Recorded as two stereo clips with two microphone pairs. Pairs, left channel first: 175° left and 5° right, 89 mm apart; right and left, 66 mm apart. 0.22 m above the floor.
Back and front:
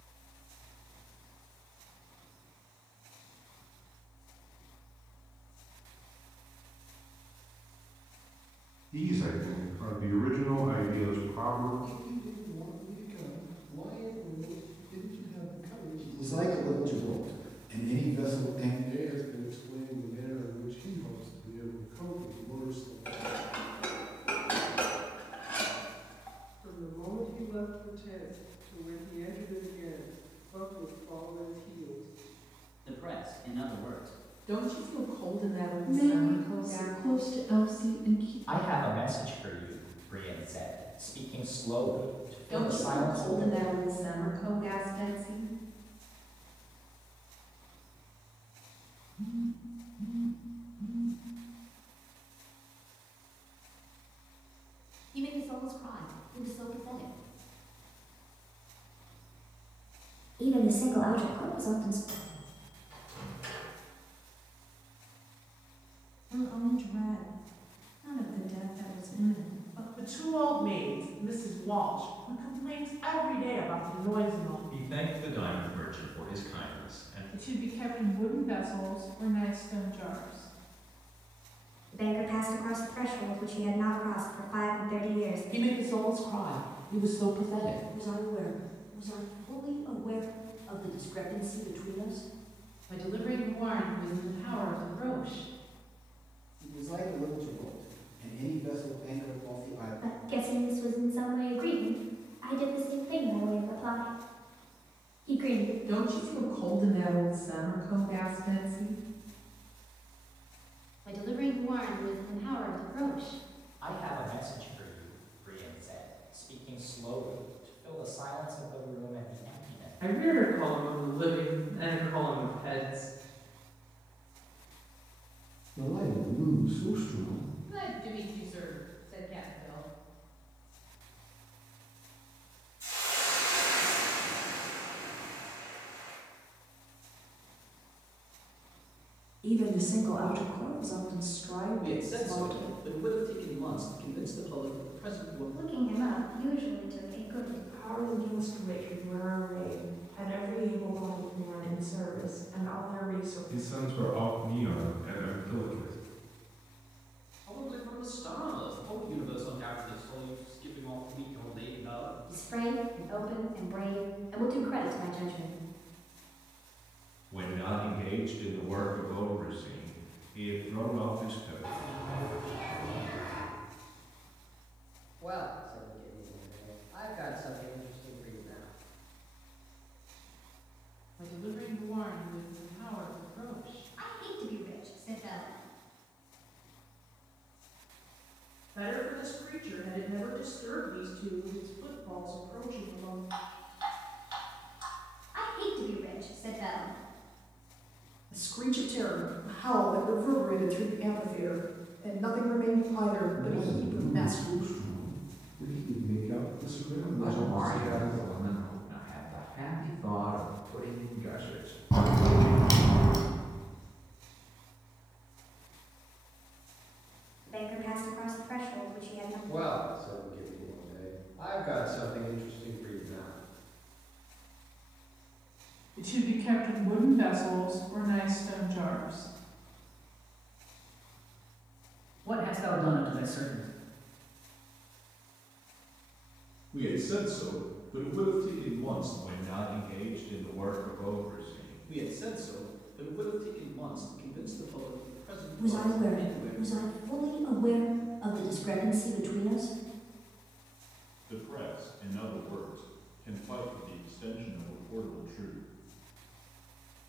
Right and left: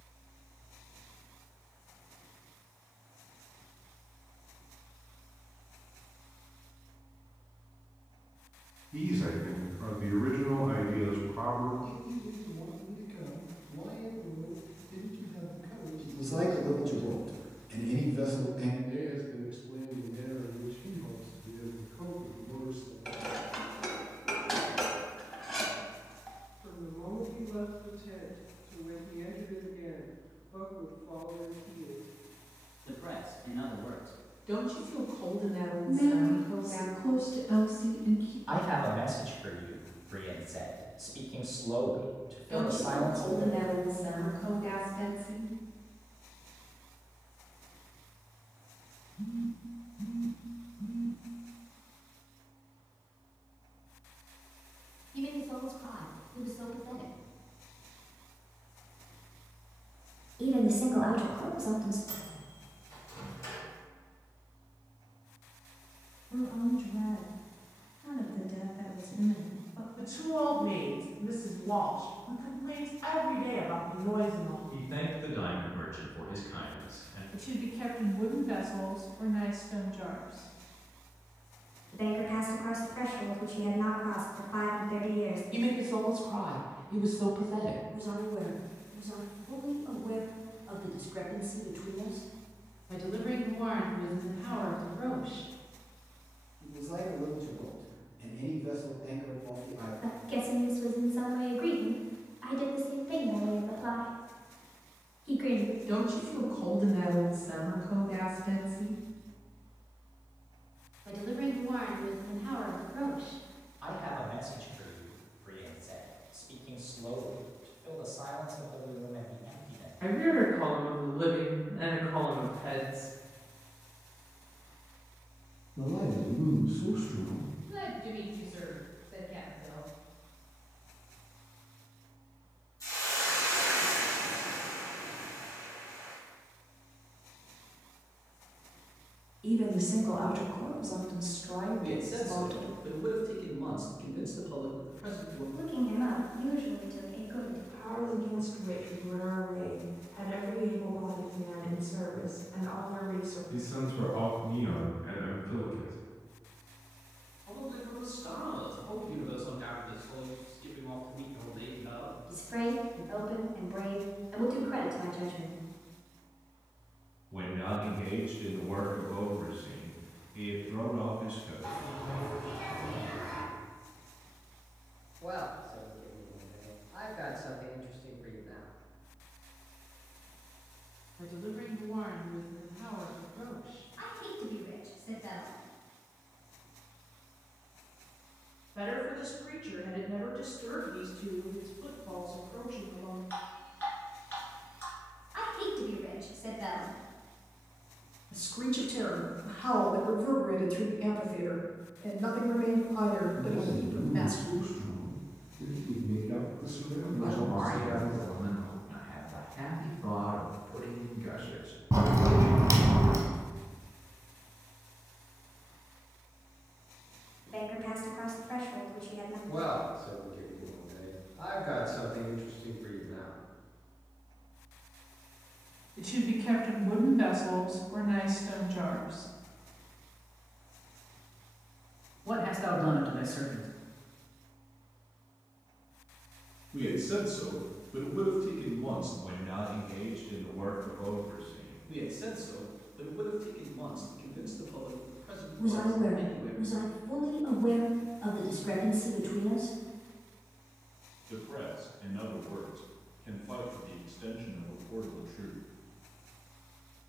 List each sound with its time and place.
8.9 s a man speaking: 30° left, 1.4 m
11.8 s a man speaking: 125° right, 1.0 m
16.0 s a man speaking: 165° right, 1.0 m
18.9 s a man speaking: 75° left, 1.0 m
23.1 s dishes clattering: 160° right, 0.6 m
26.6 s a woman speaking: 110° right, 1.5 m
32.9 s a man speaking: 95° right, 1.3 m
34.5 s a woman speaking: 10° left, 2.0 m
35.9 s a woman speaking: 115° right, 1.4 m
38.5 s a man speaking: straight behind, 1.4 m
42.5 s a woman speaking: 110° right, 1.9 m
49.2 s a phone buzzing: 115° right, 0.8 m
55.1 s a woman speaking: 100° right, 1.0 m
60.4 s a woman speaking: 155° left, 1.1 m
62.1 s a microwave: 60° right, 2.0 m
66.3 s a woman speaking: 95° right, 1.2 m
70.0 s a woman speaking: 115° right, 1.7 m
74.7 s a man speaking: 85° right, 1.7 m
77.3 s a woman speaking: straight behind, 1.3 m
81.9 s a woman speaking: 100° right, 1.8 m
85.5 s a woman speaking: 150° left, 1.1 m
87.9 s a woman speaking: 115° left, 1.1 m
92.9 s a woman speaking: 150° right, 1.1 m
96.6 s a man speaking: 40° left, 1.2 m
100.0 s a woman speaking: straight ahead, 1.6 m
105.9 s a woman speaking: 10° left, 1.6 m
111.0 s a woman speaking: 90° left, 1.0 m
113.8 s a man speaking: 25° left, 1.7 m
120.0 s a woman speaking: 5° right, 1.6 m
125.8 s a man speaking: 140° right, 1.3 m
127.7 s a woman speaking: 105° left, 1.3 m
132.8 s a hiss: 55° right, 1.8 m
139.4 s a woman speaking: 25° left, 1.1 m
141.8 s a man speaking: 140° right, 1.6 m
145.5 s a woman speaking: 135° right, 0.9 m
147.7 s a woman speaking: 75° right, 2.0 m
153.5 s a man speaking: 90° right, 1.7 m
157.5 s a man speaking: 110° right, 1.9 m
162.3 s a woman speaking: 45° left, 1.3 m
167.3 s a man speaking: 85° left, 1.7 m
171.6 s a bell: 125° right, 1.1 m
175.2 s a man speaking: 15° right, 1.0 m
181.2 s a woman speaking: 160° right, 1.2 m
184.0 s a woman speaking: 95° right, 1.8 m
188.8 s a woman speaking: 5° left, 1.7 m
193.3 s dripping: 30° right, 1.5 m
195.3 s a woman speaking: 15° left, 1.9 m
198.3 s a woman speaking: 135° right, 1.1 m
203.4 s a man speaking: 35° left, 1.2 m
207.2 s a man speaking: 5° left, 1.9 m
211.9 s a crack: 125° left, 0.9 m
217.5 s a woman speaking: 135° right, 1.0 m
219.5 s a man speaking: 140° right, 1.0 m
226.0 s a woman speaking: 15° left, 1.1 m
232.2 s a man speaking: 10° right, 1.4 m
236.7 s a man speaking: 20° left, 1.7 m
239.2 s a man speaking: 170° left, 1.4 m
241.9 s a man speaking: 35° left, 1.2 m
245.6 s a woman speaking: 90° right, 1.6 m
251.3 s a man speaking: straight behind, 1.0 m